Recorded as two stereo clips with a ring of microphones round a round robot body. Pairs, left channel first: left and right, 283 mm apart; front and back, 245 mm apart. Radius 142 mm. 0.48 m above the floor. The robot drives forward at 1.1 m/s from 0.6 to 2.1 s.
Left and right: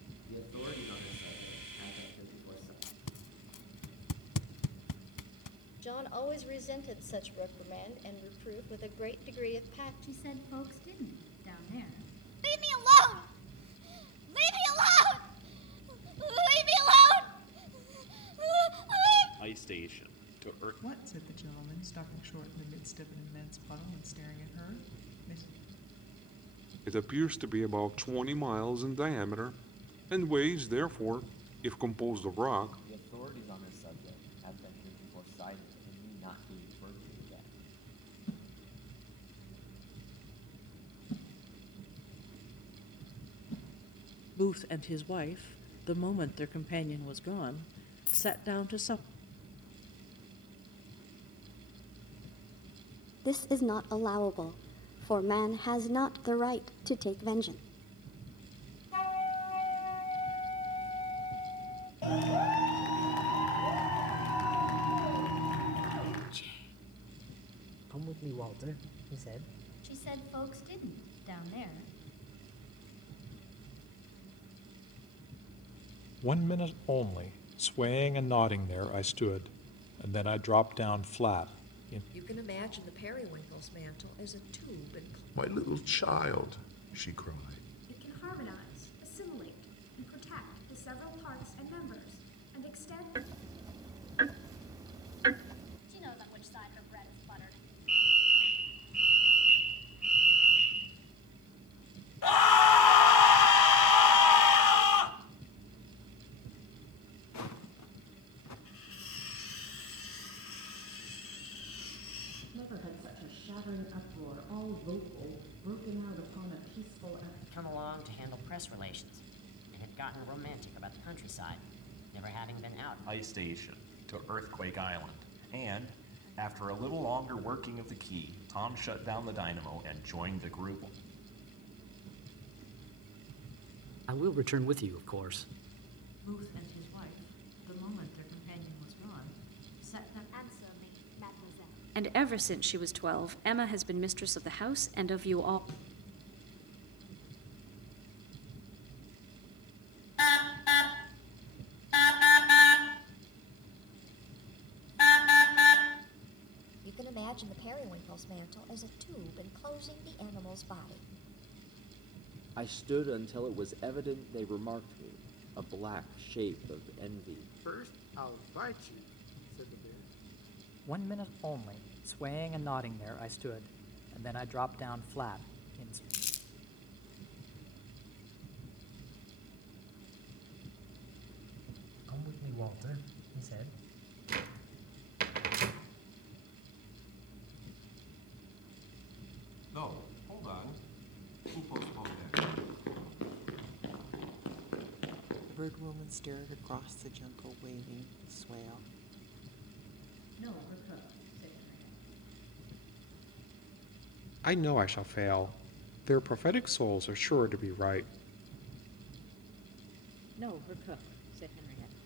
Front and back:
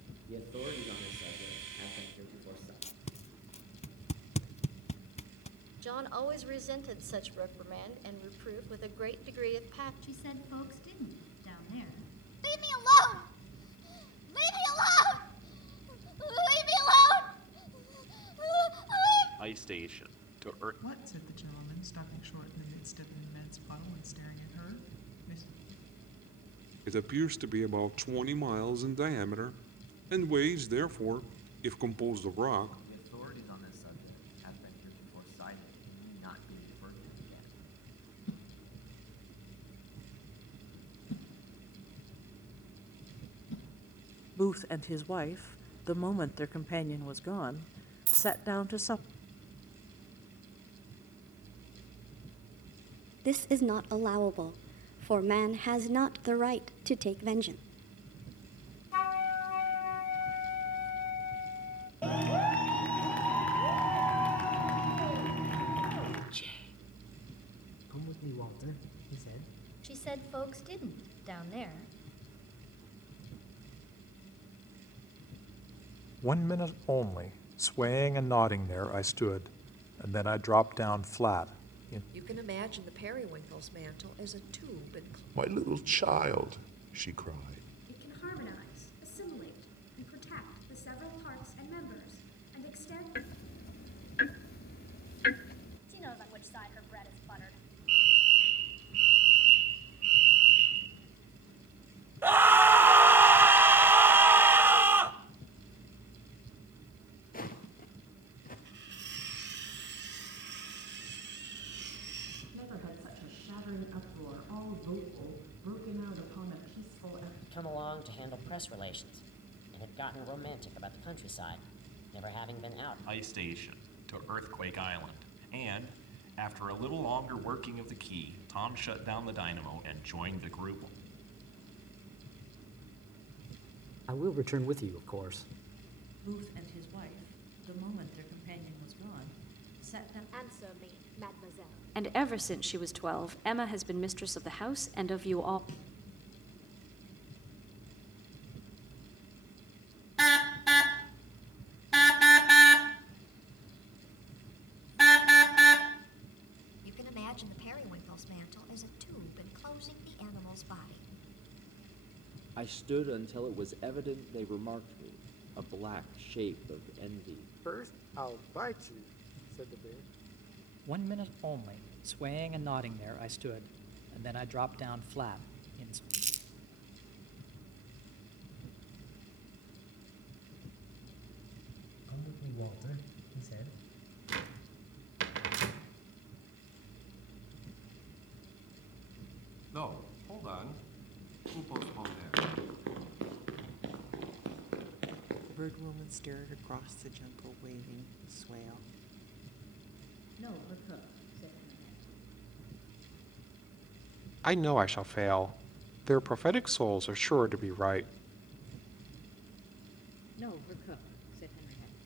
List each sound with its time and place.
0.3 s a man speaking: 120° left, 7.5 m; by 2.7 s 130° left, 8.5 m
2.8 s tape being pulled: 65° left, 1.1 m
5.8 s a woman speaking: 155° left, 1.8 m
10.0 s a woman speaking: 35° left, 5 m
12.4 s a shout: 50° right, 1.2 m
19.4 s a man speaking: 100° left, 1.2 m
20.8 s a woman speaking: 30° left, 4 m
26.9 s a man speaking: 175° right, 1.1 m
32.9 s a man speaking: 20° left, 3 m
38.3 s a whoosh: 40° left, 5 m
44.4 s a woman speaking: 70° left, 0.8 m
48.1 s a dropped coin: 155° left, 0.7 m
53.2 s a woman speaking: 155° left, 0.8 m
58.9 s a flute: 20° left, 0.6 m
62.0 s a clap: 85° left, 8.5 m
66.3 s whispering: 85° left, 2 m
67.9 s a man speaking: straight ahead, 2.0 m
69.8 s a woman speaking: 90° left, 3.5 m
76.2 s a man speaking: 60° left, 0.7 m
82.1 s a woman speaking: 140° left, 2 m
85.3 s a man speaking: 130° left, 1.5 m
87.9 s a woman speaking: 45° left, 7 m
93.2 s ticking: 20° right, 0.6 m
95.9 s a woman speaking: 80° left, 4.5 m
97.9 s a fire alarm: straight behind, 4 m
102.2 s a scream: 100° left, 2 m
107.3 s footsteps: 55° left, 3.5 m
108.7 s cutlery clinking: 135° left, 7.5 m
112.5 s a woman speaking: 165° right, 6.5 m
117.4 s a man speaking: 70° left, 3 m
123.1 s a man speaking: 170° right, 3 m
134.1 s a man speaking: 105° right, 1.4 m
136.2 s a woman speaking: 125° left, 5 m
140.3 s a woman speaking: 90° left, 2.0 m
141.9 s a woman speaking: 90° right, 1.2 m
145.7 s a snare drum: 60° left, 6 m
150.2 s a car horn: 90° left, 5 m
156.8 s a woman speaking: 15° left, 2.5 m
162.6 s a man speaking: 145° right, 0.9 m
167.7 s a man speaking: 75° left, 1.4 m
170.9 s a man speaking: 165° left, 0.7 m
176.1 s crumpling: 120° left, 3.5 m
182.1 s a man speaking: 55° right, 2.5 m
184.3 s a cupboard door: 145° right, 2 m
189.7 s a man speaking: 95° left, 5 m
191.4 s running footsteps: 145° left, 9.5 m; by 195.4 s 130° left, 7.5 m
195.5 s a woman speaking: 145° right, 1.2 m
200.4 s a woman speaking: 75° left, 6 m
204.4 s a man speaking: 85° left, 0.8 m
210.4 s a woman speaking: 35° right, 1.3 m